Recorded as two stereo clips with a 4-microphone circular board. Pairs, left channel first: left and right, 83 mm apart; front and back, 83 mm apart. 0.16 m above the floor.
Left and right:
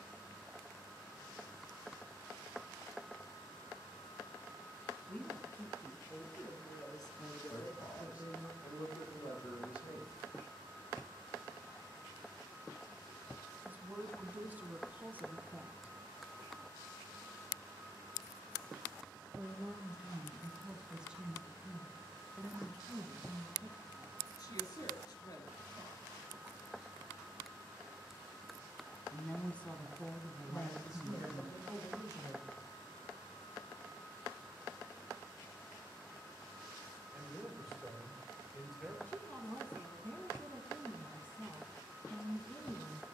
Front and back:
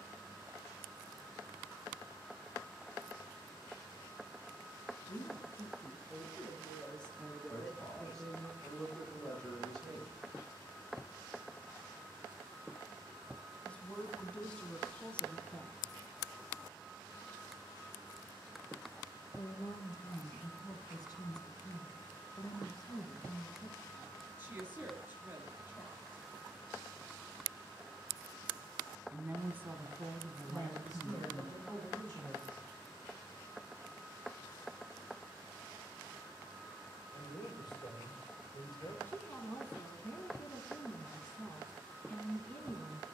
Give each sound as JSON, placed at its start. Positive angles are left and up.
{"t": 5.1, "sound": "a woman speaking", "azimuth_deg": 25, "distance_m": 1.9}
{"t": 7.5, "sound": "a man speaking", "azimuth_deg": 85, "distance_m": 5.0}
{"t": 13.7, "sound": "a woman speaking", "azimuth_deg": -55, "distance_m": 1.1}
{"t": 19.4, "sound": "a woman speaking", "azimuth_deg": -15, "distance_m": 1.9}
{"t": 24.4, "sound": "a woman speaking", "azimuth_deg": 115, "distance_m": 2.5}
{"t": 29.1, "sound": "a woman speaking", "azimuth_deg": 140, "distance_m": 1.4}
{"t": 30.5, "sound": "a man speaking", "azimuth_deg": 65, "distance_m": 4.5}
{"t": 37.1, "sound": "a man speaking", "azimuth_deg": 0, "distance_m": 3.5}
{"t": 39.1, "sound": "a woman speaking", "azimuth_deg": 45, "distance_m": 1.8}